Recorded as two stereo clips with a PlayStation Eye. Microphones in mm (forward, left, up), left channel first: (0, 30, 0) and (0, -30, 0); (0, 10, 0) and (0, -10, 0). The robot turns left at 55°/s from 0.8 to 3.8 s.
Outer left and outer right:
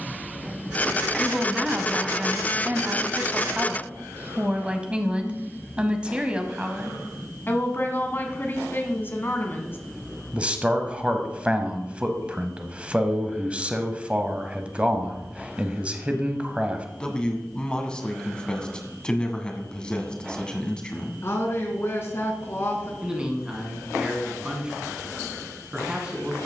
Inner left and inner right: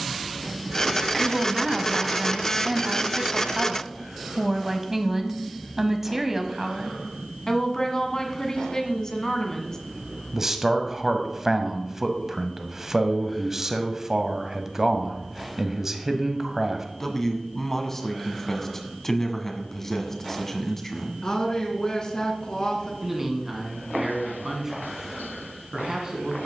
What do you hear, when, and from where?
1.2 s a woman speaking: 5° right, 1.2 m; by 7.0 s 150° right, 1.2 m
7.5 s a woman speaking: 35° left (ahead or behind), 1.6 m
10.3 s a man speaking: 20° right (ahead or behind), 1.0 m
17.0 s a man speaking: 20° left (ahead or behind), 1.5 m
21.2 s a woman speaking: 40° left (ahead or behind), 2 m
23.0 s a man speaking: 20° right (ahead or behind), 2.5 m